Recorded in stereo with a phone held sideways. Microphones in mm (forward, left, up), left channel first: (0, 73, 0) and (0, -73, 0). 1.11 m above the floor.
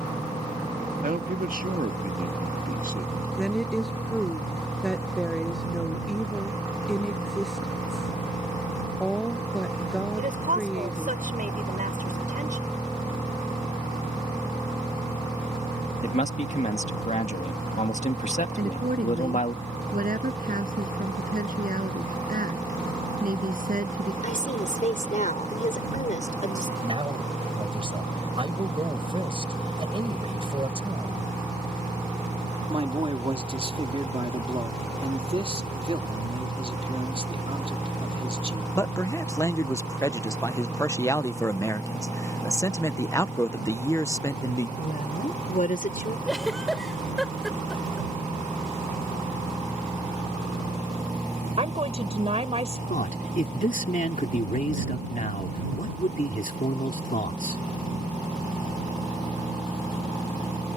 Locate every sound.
1.0 s a man speaking: 85° right
3.4 s a woman speaking: centre (ahead or behind)
10.2 s a woman speaking: 70° right (ahead or behind)
16.0 s a man speaking: 55° left (ahead or behind)
18.5 s a woman speaking: 75° right (ahead or behind)
24.2 s a woman speaking: 65° left (ahead or behind)
26.8 s a man speaking: 40° right (ahead or behind)
32.7 s a man speaking: 40° right (ahead or behind)
38.8 s a man speaking: 20° left (ahead or behind)
44.8 s a woman speaking: 70° left (ahead or behind)
46.3 s a giggle: 5° left (ahead or behind)
51.6 s a woman speaking: 45° right (ahead or behind)
52.9 s a man speaking: 70° left (ahead or behind)